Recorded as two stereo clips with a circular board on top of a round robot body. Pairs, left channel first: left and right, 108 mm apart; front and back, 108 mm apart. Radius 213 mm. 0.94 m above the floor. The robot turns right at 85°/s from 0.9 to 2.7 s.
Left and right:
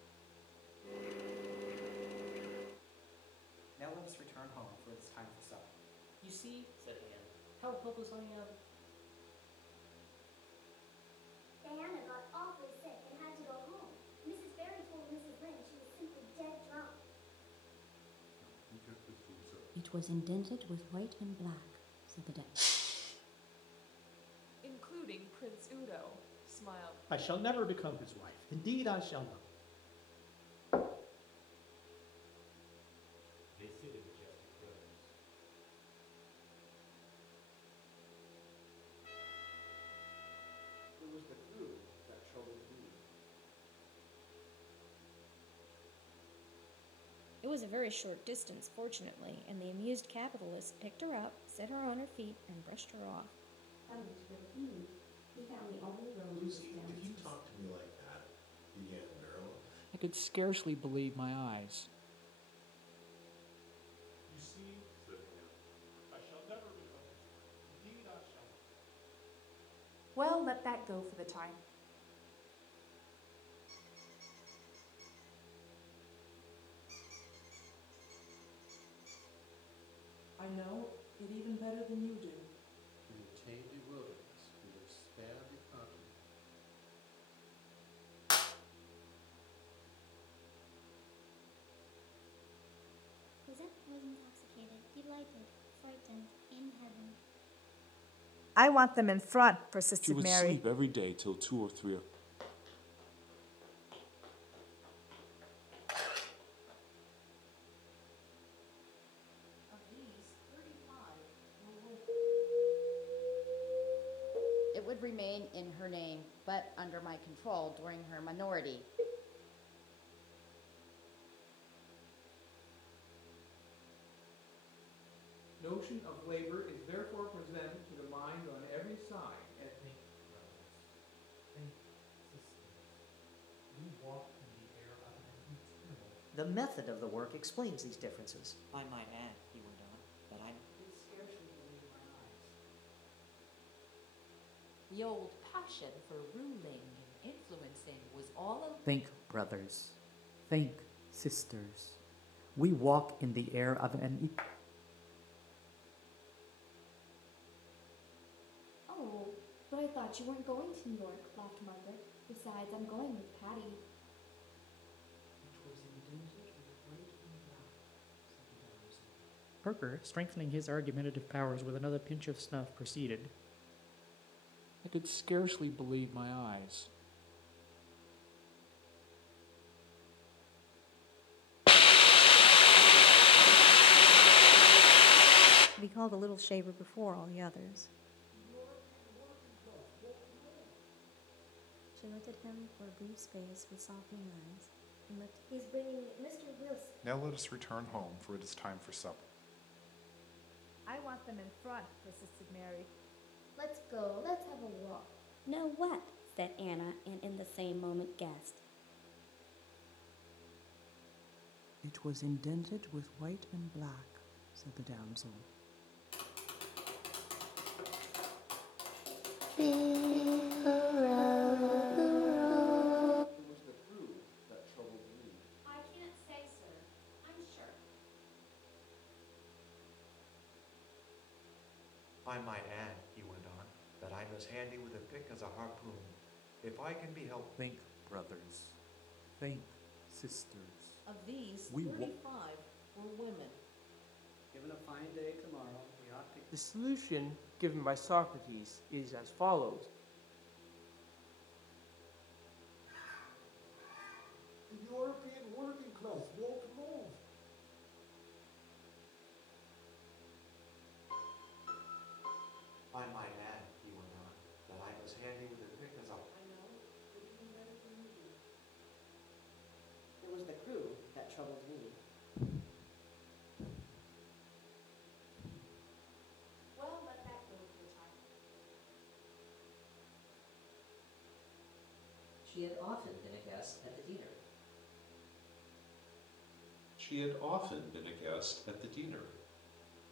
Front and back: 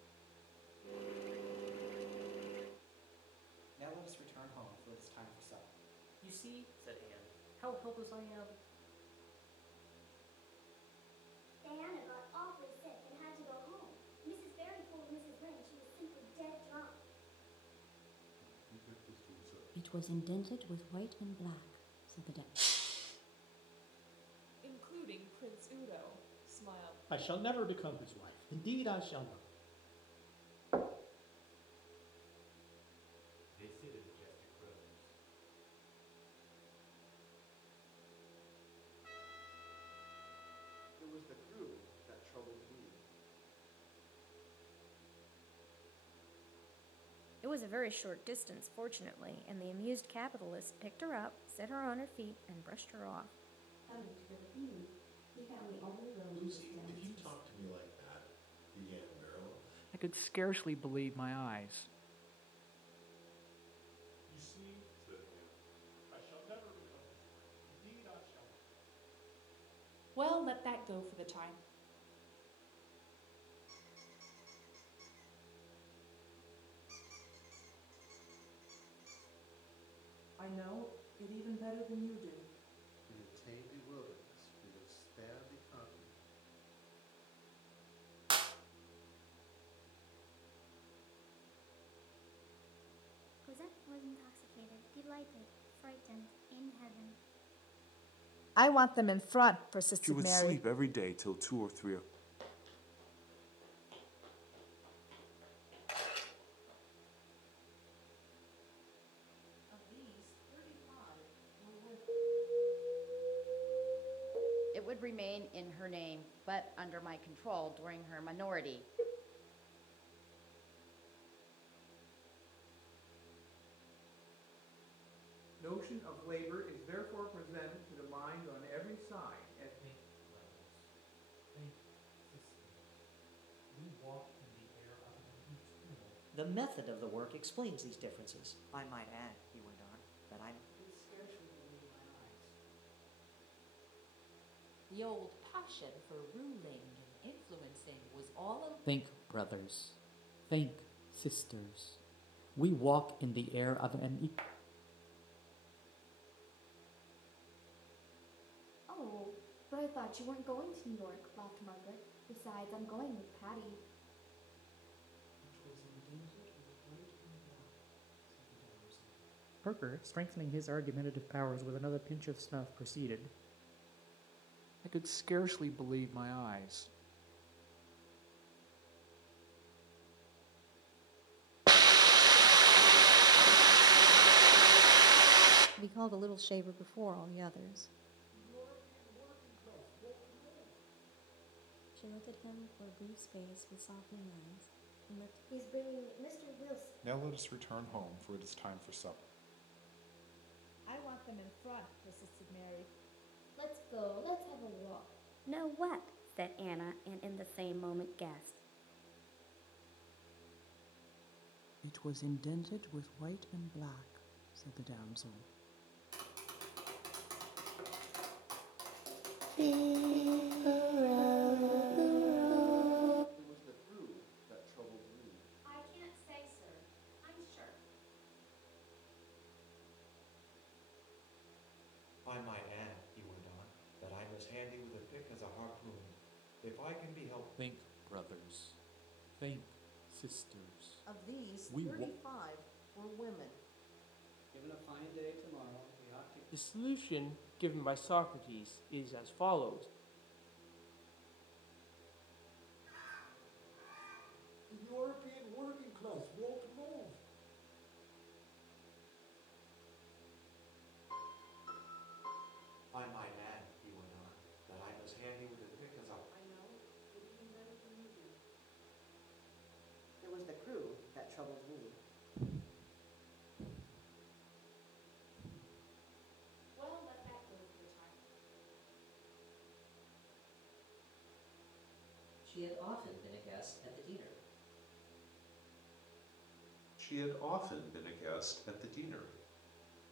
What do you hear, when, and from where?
3.8 s a man speaking: 160° left, 3 m
6.2 s a man speaking: 110° right, 3 m
11.6 s a woman speaking: 165° right, 8 m
18.4 s a man speaking: 160° left, 3 m
19.8 s a woman speaking: 45° right, 1.0 m
22.6 s breaking glass: 140° right, 4 m
24.6 s a woman speaking: 175° left, 2.0 m
27.1 s a man speaking: 40° left, 1.0 m
30.7 s knocking: 135° left, 1.3 m
33.5 s a man speaking: 110° right, 5.5 m
39.0 s a trumpet: 95° left, 2.5 m
41.0 s a man speaking: 95° right, 3.5 m
47.4 s a woman speaking: 105° right, 0.6 m
53.9 s a woman speaking: 135° right, 6.5 m
56.3 s a man speaking: 140° right, 5 m
59.9 s a man speaking: 75° right, 0.6 m
64.3 s a man speaking: 125° right, 7.5 m
66.1 s a man speaking: 130° right, 7 m
70.2 s a woman speaking: 155° right, 1.3 m
73.7 s a squeak: 110° right, 1.1 m
80.4 s a woman speaking: 125° left, 3 m
83.1 s a man speaking: 55° right, 2.5 m
88.3 s a clap: 140° left, 1.0 m
93.4 s a woman speaking: 110° right, 1.1 m
98.6 s a woman speaking: 30° right, 0.5 m
100.0 s a man speaking: 65° right, 0.6 m
102.1 s footsteps: 170° right, 3.5 m; by 106.8 s straight behind, 6 m
105.9 s a camera shutter: 40° right, 2.5 m
109.7 s a woman speaking: 140° right, 8 m
112.1 s an alarm: 125° right, 5.5 m
114.7 s a woman speaking: 105° left, 0.9 m
119.0 s a cowbell: 70° right, 0.8 m
125.6 s a man speaking: 115° left, 2.5 m
129.8 s a man speaking: 155° right, 5 m
136.3 s a man speaking: 150° left, 1.4 m
138.7 s a man speaking: 65° right, 1.2 m
140.7 s a man speaking: 125° right, 6 m
144.9 s a woman speaking: 135° left, 1.9 m
148.9 s a man speaking: 30° right, 0.7 m
154.4 s a clap: 155° left, 1.6 m
158.9 s a woman speaking: 75° left, 2.5 m
165.4 s a woman speaking: 170° left, 4 m
169.6 s a man speaking: 175° right, 0.8 m
174.8 s a man speaking: 125° right, 0.7 m
181.7 s a hiss: 125° left, 0.6 m
185.8 s a woman speaking: 150° left, 0.6 m
188.3 s a man speaking: 110° right, 4.5 m
192.0 s a woman speaking: 35° right, 1.2 m
195.5 s a woman speaking: 55° right, 3 m
197.0 s a man speaking: straight behind, 1.1 m
200.9 s a woman speaking: 15° right, 0.7 m
203.6 s a woman speaking: 30° left, 1.6 m
205.5 s a woman speaking: 105° left, 1.1 m
211.8 s a woman speaking: 40° right, 0.6 m
216.1 s tapping: 130° left, 2.5 m
219.6 s singing: 175° left, 0.5 m
223.3 s a man speaking: 130° left, 2.5 m
225.6 s a woman speaking: 115° right, 5.5 m
232.2 s a man speaking: 5° right, 2.5 m
237.6 s a man speaking: 150° right, 0.9 m
241.1 s a woman speaking: 60° right, 1.6 m
244.5 s a man speaking: 160° left, 3 m
246.5 s a man speaking: 35° right, 0.9 m
252.8 s a bird: 120° right, 5.5 m
254.7 s a man speaking: 140° right, 3 m
261.1 s a piano: 55° left, 1.7 m
262.9 s a man speaking: 140° right, 4 m
266.3 s a woman speaking: 105° right, 4.5 m
270.2 s a man speaking: 115° left, 3 m
272.4 s breathing: 140° left, 0.5 m
276.8 s a woman speaking: 155° right, 6.5 m
282.4 s a man speaking: 135° right, 8 m
287.0 s a man speaking: 60° right, 2.5 m